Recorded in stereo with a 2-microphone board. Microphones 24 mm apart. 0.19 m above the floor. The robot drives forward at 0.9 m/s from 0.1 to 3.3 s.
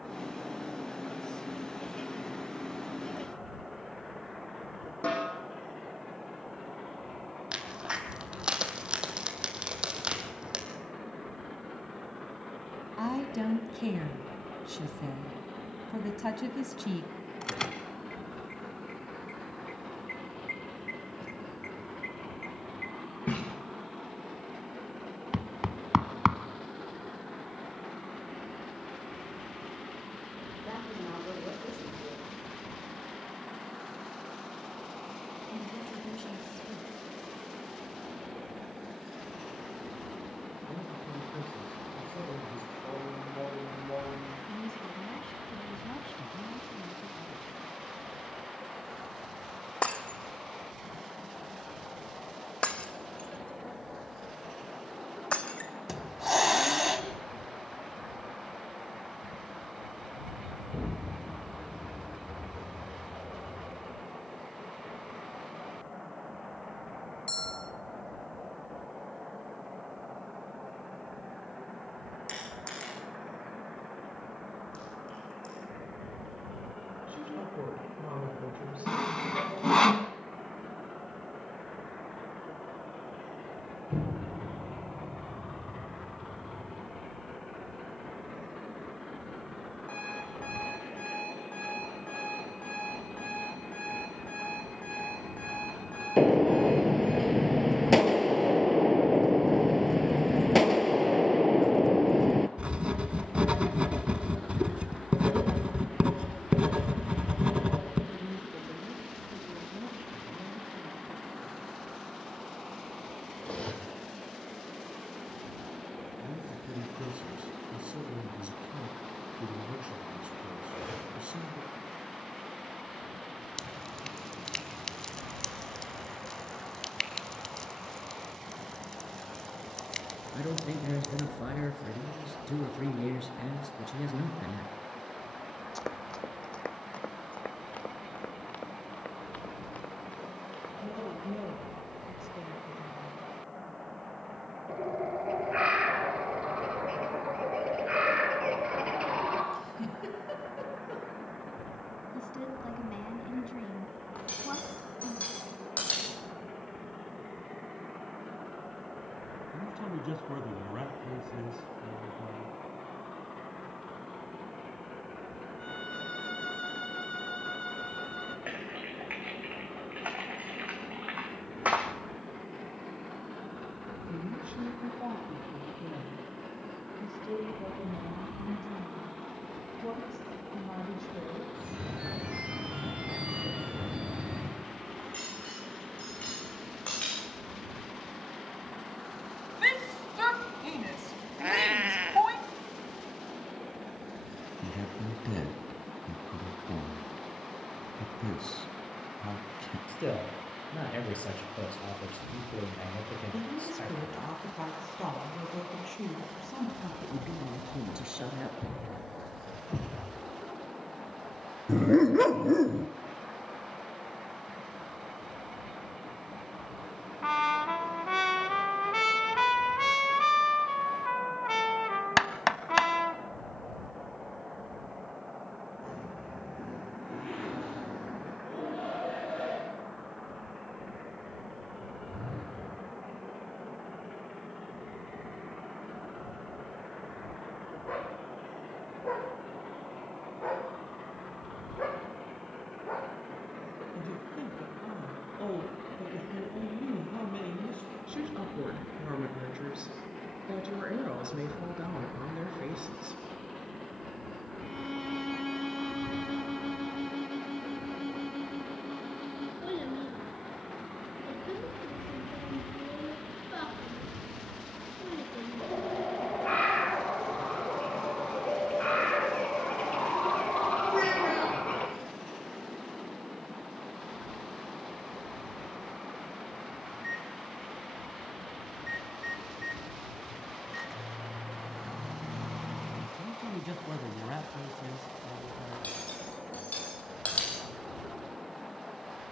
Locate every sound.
5.0 s a snare drum: 55° left (ahead or behind), 9 m
7.5 s a crack: 40° right (ahead or behind), 1.9 m
13.0 s a woman speaking: 10° right (ahead or behind), 1.2 m
17.4 s an alarm: 25° left (ahead or behind), 1.9 m
23.3 s a splash: 75° left (ahead or behind), 5.5 m
25.3 s knocking: 20° right (ahead or behind), 1.0 m
30.6 s a woman speaking: 40° left (ahead or behind), 8 m
35.5 s a woman speaking: 25° left (ahead or behind), 2.5 m
40.7 s a man speaking: 70° left (ahead or behind), 3 m
42.8 s singing: 30° left (ahead or behind), 5.5 m
44.5 s a woman speaking: 30° left (ahead or behind), 1.4 m
49.8 s breaking glass: 50° left (ahead or behind), 1.3 m
55.9 s a hiss: 15° right (ahead or behind), 1.1 m
60.7 s an explosion: 35° left (ahead or behind), 9.5 m
67.3 s a bell: 35° left (ahead or behind), 0.7 m
72.3 s crushing: 40° left (ahead or behind), 10 m
77.1 s a woman speaking: 65° right (ahead or behind), 5.5 m
78.9 s sawing: 25° left (ahead or behind), 0.8 m
83.9 s an explosion: 50° right (ahead or behind), 4.5 m
89.9 s an alarm clock: 65° left (ahead or behind), 5 m
96.2 s a gunshot: centre (ahead or behind), 1.0 m
102.6 s writing: 50° right (ahead or behind), 1.5 m
108.1 s a woman speaking: 50° right (ahead or behind), 5 m
113.4 s cutlery clinking: 50° left (ahead or behind), 3.5 m
116.2 s a man speaking: 50° right (ahead or behind), 2.5 m
120.6 s cutlery clinking: 70° left (ahead or behind), 9.5 m
123.6 s dripping: 25° left (ahead or behind), 1.0 m
130.3 s a man speaking: 15° left (ahead or behind), 3 m
135.8 s running footsteps: 10° left (ahead or behind), 0.6 m; by 140.7 s 85° left, 2.5 m
140.8 s a woman speaking: 20° right (ahead or behind), 5 m
144.7 s a bird: 40° right (ahead or behind), 4 m
149.5 s a giggle: 10° left (ahead or behind), 5 m
152.1 s a woman speaking: 35° left (ahead or behind), 1.9 m
154.2 s cutlery clinking: 80° left, 5.5 m
159.5 s a man speaking: 30° right (ahead or behind), 1.3 m
165.6 s a violin: 45° left (ahead or behind), 1.2 m
168.5 s typing on a keyboard: 80° right, 3 m
174.1 s a woman speaking: 50° right (ahead or behind), 5 m
177.0 s a woman speaking: 15° left (ahead or behind), 6.5 m
181.6 s a phone ringing: 40° right (ahead or behind), 3 m
185.0 s cutlery clinking: 55° left (ahead or behind), 9.5 m
189.6 s a shout: 10° right (ahead or behind), 1.0 m
191.4 s a cat meowing: 70° right (ahead or behind), 0.5 m
194.6 s a man speaking: 30° left (ahead or behind), 1.5 m
199.9 s a man speaking: 65° left (ahead or behind), 4 m
203.3 s a woman speaking: 15° left (ahead or behind), 6 m
207.0 s a woman speaking: 35° right (ahead or behind), 3 m
208.6 s a thud: 55° left (ahead or behind), 1.5 m
211.7 s a dog barking: 5° left (ahead or behind), 0.9 m
217.2 s a trumpet: 10° right (ahead or behind), 1.3 m
222.2 s knocking: 5° left (ahead or behind), 0.7 m
225.8 s a zipper: 35° left (ahead or behind), 7 m
228.4 s a shout: 45° left (ahead or behind), 7 m
231.9 s a whoosh: 20° left (ahead or behind), 3 m
237.9 s a dog barking: 60° left (ahead or behind), 5 m
243.9 s a man speaking: 60° left (ahead or behind), 4 m
248.1 s a woman speaking: 40° right (ahead or behind), 3.5 m
254.6 s a violin: 10° left (ahead or behind), 1.7 m
259.6 s a child speaking: 40° left (ahead or behind), 2.5 m
265.6 s a bird: 65° left (ahead or behind), 5 m
270.9 s a child speaking: 40° left (ahead or behind), 5.5 m
276.9 s a microwave: 10° right (ahead or behind), 1.2 m
283.2 s a man speaking: centre (ahead or behind), 1.0 m
285.7 s cutlery clinking: 80° left, 4.5 m